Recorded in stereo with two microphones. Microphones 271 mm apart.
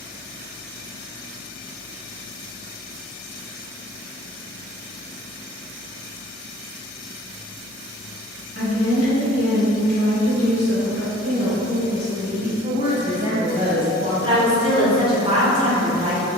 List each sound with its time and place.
8.6 s a woman speaking: 40° left (ahead or behind), 2.0 m
12.6 s a woman speaking: 25° right (ahead or behind), 1.3 m
14.2 s a woman speaking: 20° right (ahead or behind), 1.2 m